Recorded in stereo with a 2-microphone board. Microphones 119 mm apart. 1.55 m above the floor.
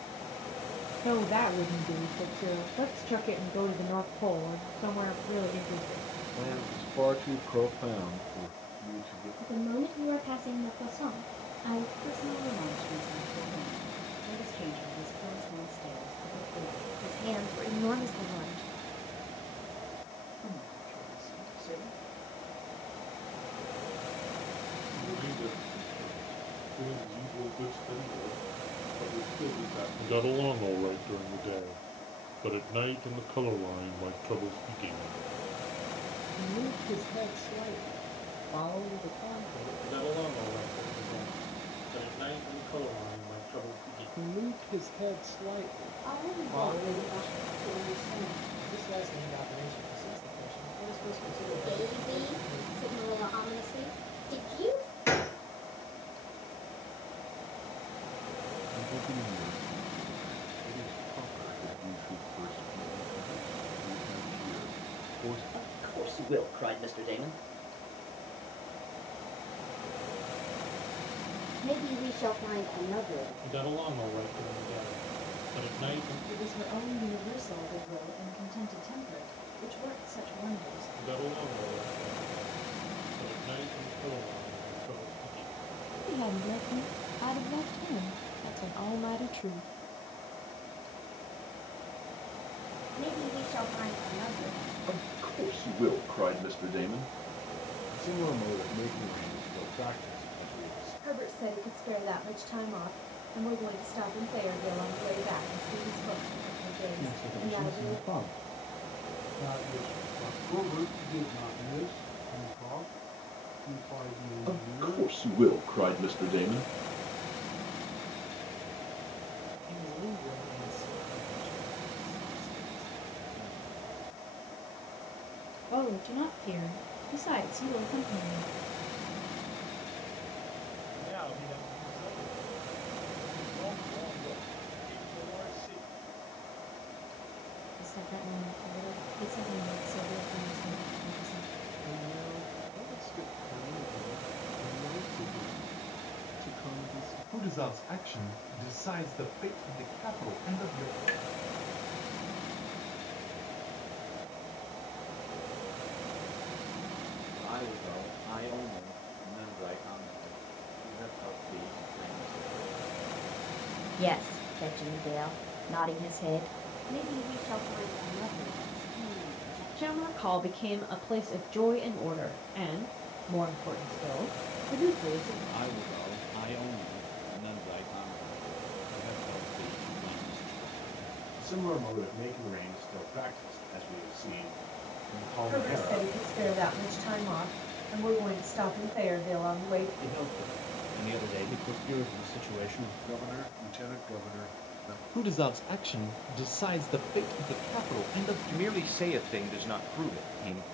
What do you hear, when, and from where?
1.0 s a woman speaking: 65° left (ahead or behind), 0.6 m
6.4 s a man speaking: 10° right (ahead or behind), 0.9 m
9.4 s a woman speaking: 60° right (ahead or behind), 1.3 m
12.0 s a woman speaking: 55° left (ahead or behind), 1.7 m
17.0 s a woman speaking: 10° right (ahead or behind), 0.7 m
20.4 s a man speaking: 30° left (ahead or behind), 2.5 m
25.0 s a man speaking: 45° right (ahead or behind), 1.3 m
30.0 s a man speaking: 55° right (ahead or behind), 0.6 m
36.4 s a woman speaking: 65° left (ahead or behind), 0.6 m
39.8 s a man speaking: 45° left (ahead or behind), 1.8 m
44.2 s a woman speaking: 65° right (ahead or behind), 0.5 m
46.0 s a woman speaking: 20° right (ahead or behind), 2.5 m
48.6 s a man speaking: 75° left (ahead or behind), 1.8 m
51.6 s a woman speaking: 40° left (ahead or behind), 2.5 m
55.1 s a gunshot: 20° left (ahead or behind), 0.9 m
58.8 s a man speaking: 45° right (ahead or behind), 0.6 m
65.5 s a man speaking: 70° right (ahead or behind), 1.4 m
71.6 s a woman speaking: 30° left (ahead or behind), 1.7 m
73.4 s a man speaking: 80° right, 1.3 m
76.3 s a woman speaking: 5° left (ahead or behind), 2 m
81.0 s a man speaking: 65° right (ahead or behind), 1.3 m
86.0 s a woman speaking: 45° left (ahead or behind), 0.6 m
93.0 s a woman speaking: 15° left (ahead or behind), 3 m
94.9 s a man speaking: 40° right (ahead or behind), 1.1 m
97.9 s a man speaking: 55° left (ahead or behind), 0.7 m
101.0 s a woman speaking: 40° right (ahead or behind), 1.6 m
107.0 s a man speaking: 55° left (ahead or behind), 1.0 m
109.4 s a man speaking: 40° left (ahead or behind), 3 m
114.5 s a man speaking: 55° right (ahead or behind), 1.1 m
119.7 s a man speaking: 65° right (ahead or behind), 1.1 m
125.7 s a woman speaking: 75° left (ahead or behind), 0.9 m
130.9 s a man speaking: 15° left (ahead or behind), 1.4 m
137.8 s a woman speaking: 70° left (ahead or behind), 1.4 m
141.8 s a woman speaking: 25° right (ahead or behind), 0.7 m
147.3 s a man speaking: 25° left (ahead or behind), 1.5 m
151.1 s tapping: 65° left (ahead or behind), 0.7 m
157.3 s a man speaking: 25° right (ahead or behind), 1.5 m
164.0 s a woman speaking: 15° left (ahead or behind), 0.9 m
166.9 s a woman speaking: 20° right (ahead or behind), 0.8 m
169.8 s a woman speaking: centre (ahead or behind), 0.7 m
175.4 s a man speaking: 65° left (ahead or behind), 0.6 m
181.4 s a man speaking: 40° right (ahead or behind), 2.5 m
185.5 s a woman speaking: 20° right (ahead or behind), 3 m
190.0 s a man speaking: 70° right (ahead or behind), 1.2 m
193.0 s a man speaking: 5° right (ahead or behind), 0.9 m
195.2 s a man speaking: 50° left (ahead or behind), 0.5 m
198.5 s a man speaking: 15° right (ahead or behind), 0.6 m